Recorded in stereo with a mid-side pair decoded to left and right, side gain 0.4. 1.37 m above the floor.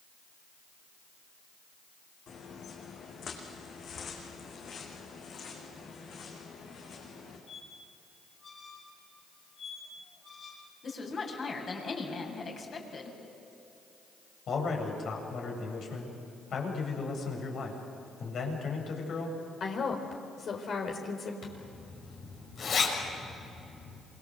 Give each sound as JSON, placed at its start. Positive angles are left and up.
{"t": 2.3, "sound": "footsteps", "azimuth_deg": 65, "distance_m": 6.0}
{"t": 7.5, "sound": "a squeak", "azimuth_deg": 50, "distance_m": 9.5}
{"t": 10.8, "sound": "a woman speaking", "azimuth_deg": 50, "distance_m": 7.5}
{"t": 14.5, "sound": "a man speaking", "azimuth_deg": 60, "distance_m": 8.0}
{"t": 19.6, "sound": "a woman speaking", "azimuth_deg": 55, "distance_m": 4.5}
{"t": 21.4, "sound": "a zipper", "azimuth_deg": 60, "distance_m": 7.0}